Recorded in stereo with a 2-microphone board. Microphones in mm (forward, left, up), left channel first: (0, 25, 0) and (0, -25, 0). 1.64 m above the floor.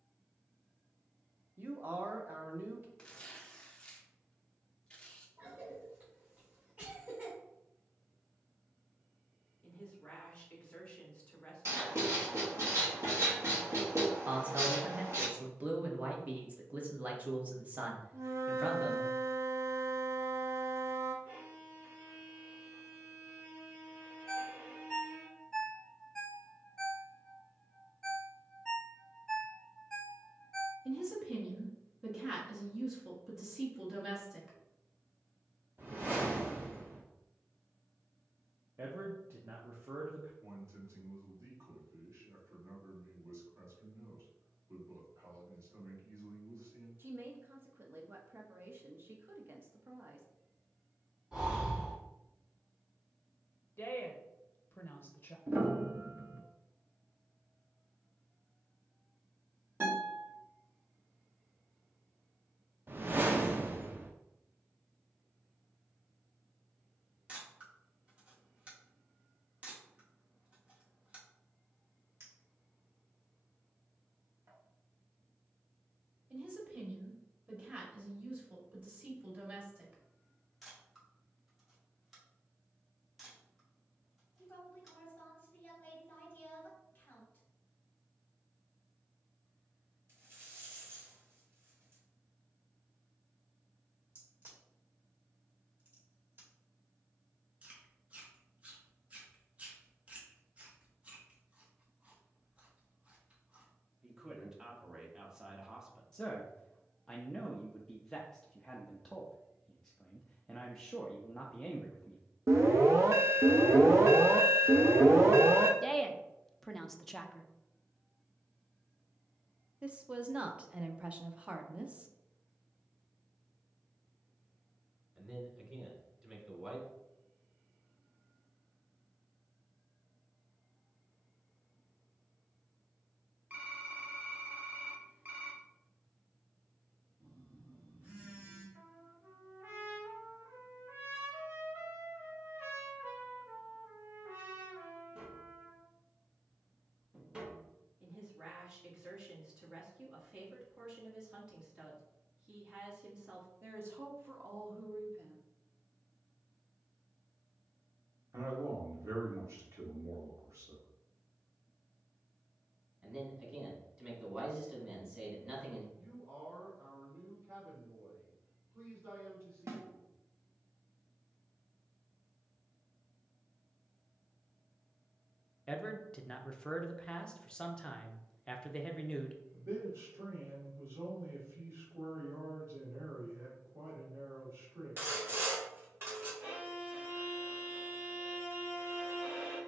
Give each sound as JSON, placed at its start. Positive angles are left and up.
{"t": 1.6, "sound": "a man speaking", "side_deg": -40, "distance_m": 0.9}
{"t": 3.0, "sound": "tearing paper", "side_deg": 20, "distance_m": 0.9}
{"t": 5.4, "sound": "a cough", "side_deg": -35, "distance_m": 1.5}
{"t": 9.6, "sound": "a woman speaking", "side_deg": 25, "distance_m": 1.5}
{"t": 11.7, "sound": "writing", "side_deg": -65, "distance_m": 1.7}
{"t": 14.3, "sound": "a man speaking", "side_deg": -30, "distance_m": 1.2}
{"t": 18.1, "sound": "a flute", "side_deg": -70, "distance_m": 0.7}
{"t": 21.2, "sound": "a violin", "side_deg": -40, "distance_m": 2.0}
{"t": 24.3, "sound": "a ringtone", "side_deg": 10, "distance_m": 0.5}
{"t": 30.9, "sound": "a woman speaking", "side_deg": -10, "distance_m": 1.4}
{"t": 35.8, "sound": "a whoosh", "side_deg": -40, "distance_m": 1.5}
{"t": 38.8, "sound": "a man speaking", "side_deg": -50, "distance_m": 0.8}
{"t": 40.4, "sound": "a man speaking", "side_deg": -65, "distance_m": 2.0}
{"t": 47.0, "sound": "a woman speaking", "side_deg": -45, "distance_m": 1.0}
{"t": 51.3, "sound": "breathing", "side_deg": -10, "distance_m": 2.5}
{"t": 53.8, "sound": "a woman speaking", "side_deg": 40, "distance_m": 1.0}
{"t": 55.5, "sound": "a piano", "side_deg": -40, "distance_m": 0.9}
{"t": 59.8, "sound": "a guitar", "side_deg": -45, "distance_m": 2.5}
{"t": 62.9, "sound": "a whoosh", "side_deg": -40, "distance_m": 0.6}
{"t": 67.3, "sound": "a camera shutter", "side_deg": -25, "distance_m": 1.7}
{"t": 72.2, "sound": "a clink", "side_deg": -55, "distance_m": 1.4}
{"t": 76.3, "sound": "a woman speaking", "side_deg": -30, "distance_m": 1.7}
{"t": 80.6, "sound": "a camera shutter", "side_deg": 0, "distance_m": 2.0}
{"t": 84.4, "sound": "a woman speaking", "side_deg": 35, "distance_m": 2.0}
{"t": 90.1, "sound": "a rattle", "side_deg": -60, "distance_m": 2.5}
{"t": 94.2, "sound": "a crack", "side_deg": -45, "distance_m": 2.0}
{"t": 97.6, "sound": "chewing", "side_deg": -25, "distance_m": 1.5}
{"t": 104.0, "sound": "a man speaking", "side_deg": -15, "distance_m": 1.1}
{"t": 106.1, "sound": "a man speaking", "side_deg": 10, "distance_m": 0.5}
{"t": 112.5, "sound": "an alarm", "side_deg": -70, "distance_m": 0.6}
{"t": 115.8, "sound": "a woman speaking", "side_deg": 5, "distance_m": 0.6}
{"t": 119.8, "sound": "a woman speaking", "side_deg": -20, "distance_m": 0.6}
{"t": 125.2, "sound": "a man speaking", "side_deg": -20, "distance_m": 2.0}
{"t": 133.5, "sound": "typing on a keyboard", "side_deg": -30, "distance_m": 0.9}
{"t": 137.2, "sound": "a phone buzzing", "side_deg": -30, "distance_m": 2.0}
{"t": 138.8, "sound": "a trumpet", "side_deg": -50, "distance_m": 1.2}
{"t": 145.2, "sound": "tapping", "side_deg": -20, "distance_m": 1.0}
{"t": 148.0, "sound": "a woman speaking", "side_deg": -20, "distance_m": 2.0}
{"t": 153.6, "sound": "a woman speaking", "side_deg": -50, "distance_m": 1.2}
{"t": 158.3, "sound": "a man speaking", "side_deg": -80, "distance_m": 1.5}
{"t": 163.0, "sound": "a man speaking", "side_deg": -30, "distance_m": 2.5}
{"t": 166.0, "sound": "a man speaking", "side_deg": -80, "distance_m": 2.5}
{"t": 169.7, "sound": "a snare drum", "side_deg": -65, "distance_m": 0.9}
{"t": 175.7, "sound": "a man speaking", "side_deg": 20, "distance_m": 0.6}
{"t": 179.5, "sound": "a man speaking", "side_deg": -85, "distance_m": 2.0}
{"t": 185.0, "sound": "sawing", "side_deg": -45, "distance_m": 1.5}
{"t": 186.4, "sound": "a violin", "side_deg": -30, "distance_m": 2.5}